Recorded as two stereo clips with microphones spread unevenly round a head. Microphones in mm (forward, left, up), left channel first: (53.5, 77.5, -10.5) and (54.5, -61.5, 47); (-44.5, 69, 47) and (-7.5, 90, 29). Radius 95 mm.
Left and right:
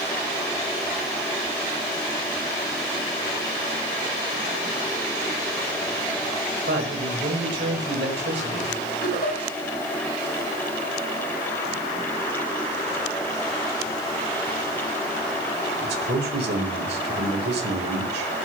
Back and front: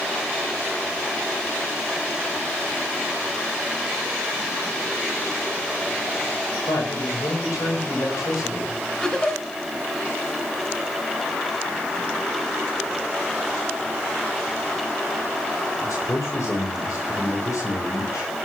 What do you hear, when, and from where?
6.7 s a man speaking: 125° right, 6.5 m
9.0 s a giggle: 145° left, 2.5 m
15.8 s a man speaking: 105° right, 4 m